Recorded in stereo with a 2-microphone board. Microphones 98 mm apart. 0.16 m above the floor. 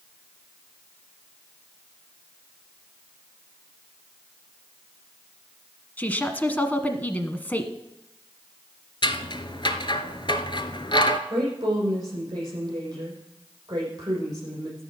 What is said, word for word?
She shuts herself up in Eden with Satan. Great boldness in facing danger, great prudence in the midst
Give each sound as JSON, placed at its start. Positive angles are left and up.
{"t": 6.0, "sound": "a woman speaking", "side_deg": 15, "distance_m": 1.1}
{"t": 9.0, "sound": "scissors", "side_deg": 55, "distance_m": 0.9}
{"t": 11.3, "sound": "a woman speaking", "side_deg": -40, "distance_m": 8.0}